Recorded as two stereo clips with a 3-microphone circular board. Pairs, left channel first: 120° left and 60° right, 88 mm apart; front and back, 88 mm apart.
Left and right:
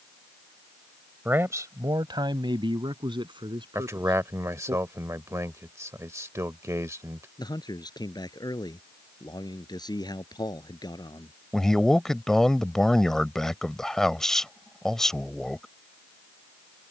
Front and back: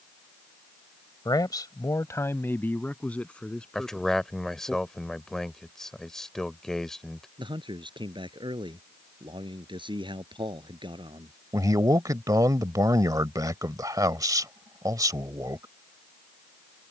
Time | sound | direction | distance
1.2 | a man speaking | 5° left | ?
3.8 | a man speaking | 80° right | ?
7.4 | a man speaking | 155° left | ?
11.5 | a man speaking | 160° right | ?